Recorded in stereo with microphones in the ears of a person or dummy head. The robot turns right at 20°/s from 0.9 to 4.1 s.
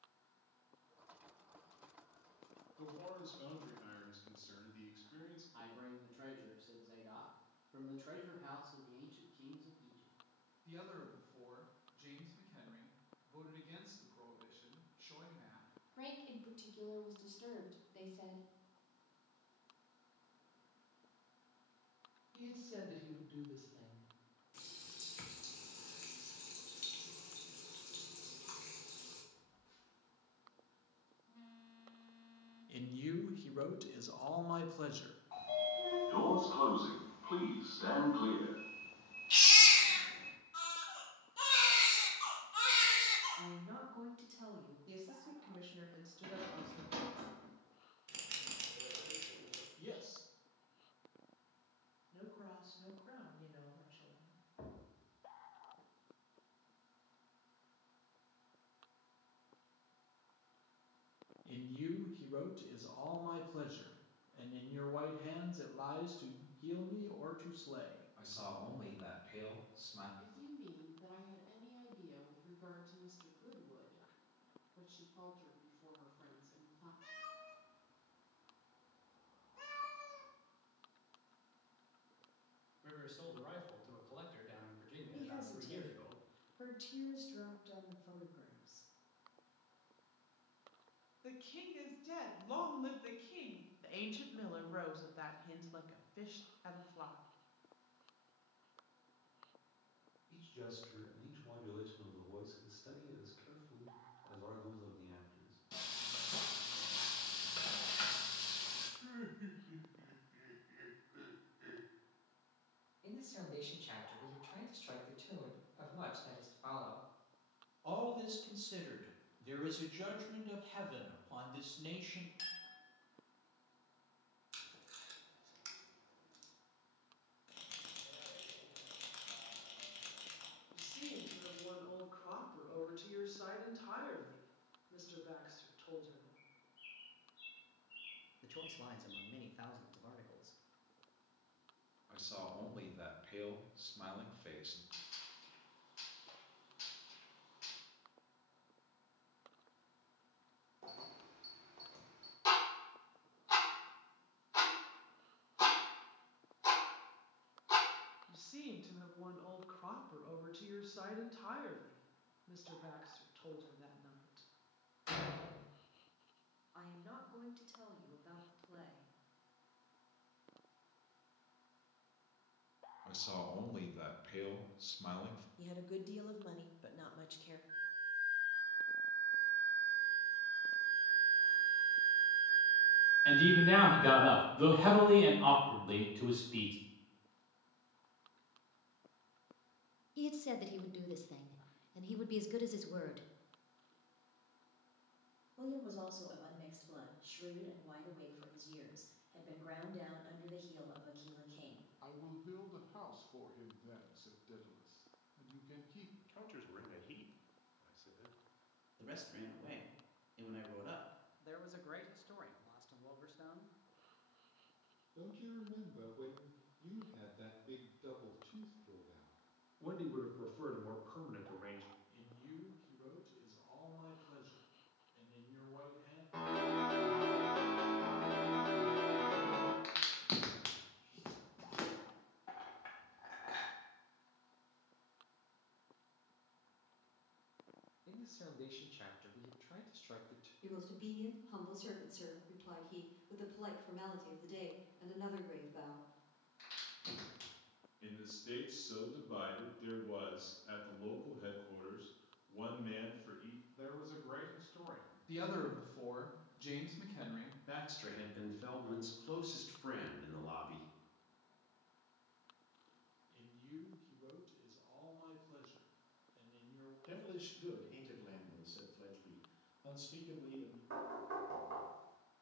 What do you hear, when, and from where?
2.8 s a man speaking: 70° left (ahead or behind), 1.3 m; by 5.4 s 50° left (ahead or behind), 1.3 m
5.5 s a man speaking: 20° right (ahead or behind), 0.8 m
10.7 s a man speaking: 15° right (ahead or behind), 1.1 m
16.0 s a woman speaking: 45° left (ahead or behind), 1.2 m
22.3 s a woman speaking: 10° right (ahead or behind), 2.5 m
24.5 s a running tap: 40° left (ahead or behind), 0.6 m
29.3 s a phone buzzing: 20° left (ahead or behind), 1.4 m
32.7 s a man speaking: 75° left (ahead or behind), 0.6 m
35.3 s a sliding door: 55° left (ahead or behind), 0.9 m
39.3 s a baby crying: 30° left (ahead or behind), 1.3 m
43.4 s a woman speaking: 35° right (ahead or behind), 0.7 m
44.9 s a woman speaking: 25° right (ahead or behind), 1.2 m
46.2 s a rattle: 30° right (ahead or behind), 0.7 m
48.1 s a bell: 65° right (ahead or behind), 0.9 m
49.8 s a man speaking: 15° left (ahead or behind), 1.0 m
52.1 s a woman speaking: 50° left (ahead or behind), 1.6 m
54.6 s a thud: 60° left (ahead or behind), 1.9 m
61.5 s a man speaking: 75° left (ahead or behind), 0.6 m
68.2 s a man speaking: 15° left (ahead or behind), 2 m
70.2 s a woman speaking: 10° left (ahead or behind), 1.5 m
77.0 s a cat meowing: 55° left (ahead or behind), 1.4 m
82.8 s a man speaking: 5° left (ahead or behind), 2 m
85.1 s a woman speaking: 40° left (ahead or behind), 1.6 m
91.2 s a woman speaking: 55° left (ahead or behind), 1.0 m
93.8 s a woman speaking: 65° left (ahead or behind), 0.7 m
100.3 s a man speaking: 25° left (ahead or behind), 2.0 m
105.7 s frying: 30° left (ahead or behind), 0.7 m
109.0 s laughter: 55° right (ahead or behind), 0.9 m
113.0 s a man speaking: 40° left (ahead or behind), 2 m
117.8 s a man speaking: 35° right (ahead or behind), 1.2 m
122.4 s a clink: 65° left (ahead or behind), 1.3 m
124.5 s tape being pulled: 75° right (ahead or behind), 0.7 m
127.5 s a bell: 60° left (ahead or behind), 0.6 m
130.7 s a woman speaking: 85° left, 1.7 m
136.4 s a bird: 50° left (ahead or behind), 1.2 m
138.4 s a man speaking: 75° left (ahead or behind), 0.6 m
142.1 s a man speaking: 10° right (ahead or behind), 0.7 m
144.9 s a gunshot: 40° left (ahead or behind), 2 m
150.8 s keys jangling: 40° right (ahead or behind), 0.9 m
152.4 s ticking: 20° left (ahead or behind), 0.9 m
158.3 s a woman speaking: centre (ahead or behind), 0.6 m
165.1 s a door slam: 75° left (ahead or behind), 1.6 m
166.7 s a woman speaking: 5° right (ahead or behind), 1.1 m
173.1 s a man speaking: 65° left (ahead or behind), 0.7 m
175.6 s a woman speaking: 45° left (ahead or behind), 0.6 m
177.7 s a flute: 40° right (ahead or behind), 1.1 m
183.2 s a man speaking: 10° right (ahead or behind), 1.3 m
190.2 s a woman speaking: 70° left (ahead or behind), 0.6 m
195.6 s a woman speaking: 10° right (ahead or behind), 1.6 m
202.0 s a man speaking: 25° left (ahead or behind), 0.7 m
206.2 s a man speaking: 40° left (ahead or behind), 0.9 m
209.0 s a man speaking: 45° right (ahead or behind), 1.1 m
211.4 s a man speaking: 80° left, 0.6 m
215.2 s a man speaking: 50° right (ahead or behind), 1.0 m
219.8 s a man speaking: centre (ahead or behind), 1.2 m
222.1 s a man speaking: 70° left (ahead or behind), 1.7 m
226.3 s a piano: centre (ahead or behind), 0.5 m
229.8 s a crack: 10° left (ahead or behind), 0.5 m
232.5 s a clink: 25° left (ahead or behind), 0.6 m
238.1 s a man speaking: 60° left (ahead or behind), 0.6 m
240.6 s a woman speaking: 50° left (ahead or behind), 1.9 m
246.6 s a crack: 45° left (ahead or behind), 2 m
248.0 s a man speaking: 45° left (ahead or behind), 1.6 m
253.7 s a man speaking: 45° left (ahead or behind), 1.3 m
255.3 s a man speaking: 30° left (ahead or behind), 0.9 m
257.7 s a man speaking: 70° left (ahead or behind), 1.0 m
263.3 s a man speaking: 40° right (ahead or behind), 1.4 m
267.1 s a man speaking: 50° left (ahead or behind), 1.2 m
270.9 s knocking: 75° right (ahead or behind), 0.8 m